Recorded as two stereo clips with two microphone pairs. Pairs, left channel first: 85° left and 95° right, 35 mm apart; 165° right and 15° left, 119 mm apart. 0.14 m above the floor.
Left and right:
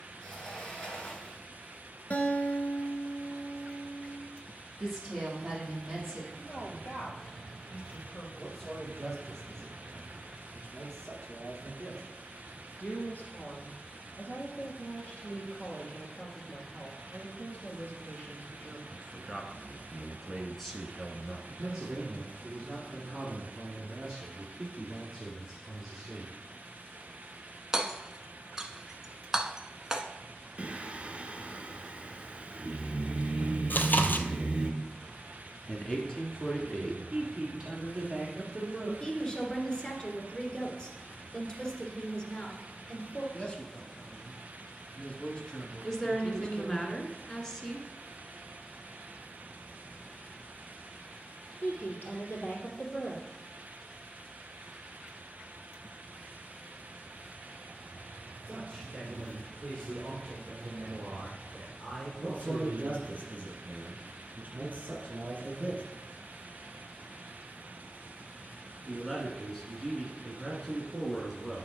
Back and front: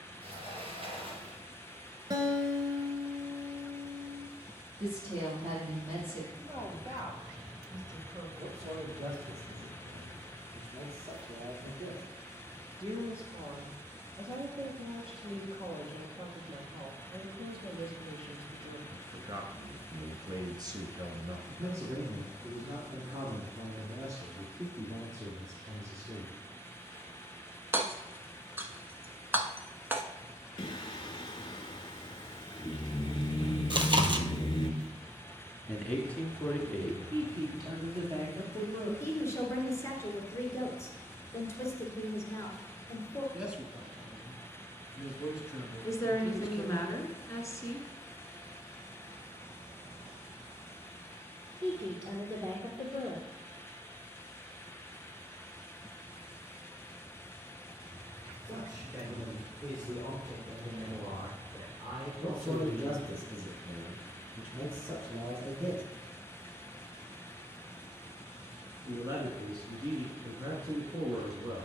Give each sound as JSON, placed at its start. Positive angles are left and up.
{"t": 0.2, "sound": "a sliding door", "azimuth_deg": 20, "distance_m": 2.5}
{"t": 2.1, "sound": "a guitar", "azimuth_deg": 60, "distance_m": 1.3}
{"t": 4.8, "sound": "a woman speaking", "azimuth_deg": -25, "distance_m": 4.0}
{"t": 6.4, "sound": "a woman speaking", "azimuth_deg": 70, "distance_m": 3.0}
{"t": 8.4, "sound": "a man speaking", "azimuth_deg": 5, "distance_m": 3.0}
{"t": 12.8, "sound": "a woman speaking", "azimuth_deg": 50, "distance_m": 2.5}
{"t": 18.9, "sound": "a man speaking", "azimuth_deg": 0, "distance_m": 1.4}
{"t": 21.5, "sound": "a man speaking", "azimuth_deg": -35, "distance_m": 1.9}
{"t": 27.7, "sound": "hammering", "azimuth_deg": -35, "distance_m": 0.8}
{"t": 30.6, "sound": "singing", "azimuth_deg": -135, "distance_m": 0.7}
{"t": 33.7, "sound": "chewing", "azimuth_deg": 60, "distance_m": 0.7}
{"t": 35.7, "sound": "a man speaking", "azimuth_deg": 120, "distance_m": 1.3}
{"t": 37.1, "sound": "a woman speaking", "azimuth_deg": -25, "distance_m": 3.5}
{"t": 39.0, "sound": "a woman speaking", "azimuth_deg": 135, "distance_m": 1.8}
{"t": 43.3, "sound": "a man speaking", "azimuth_deg": 90, "distance_m": 1.5}
{"t": 45.8, "sound": "a woman speaking", "azimuth_deg": 145, "distance_m": 1.3}
{"t": 51.6, "sound": "a woman speaking", "azimuth_deg": 65, "distance_m": 3.0}
{"t": 58.4, "sound": "a man speaking", "azimuth_deg": -45, "distance_m": 2.5}
{"t": 62.2, "sound": "a man speaking", "azimuth_deg": -55, "distance_m": 4.0}
{"t": 68.8, "sound": "a man speaking", "azimuth_deg": -5, "distance_m": 1.6}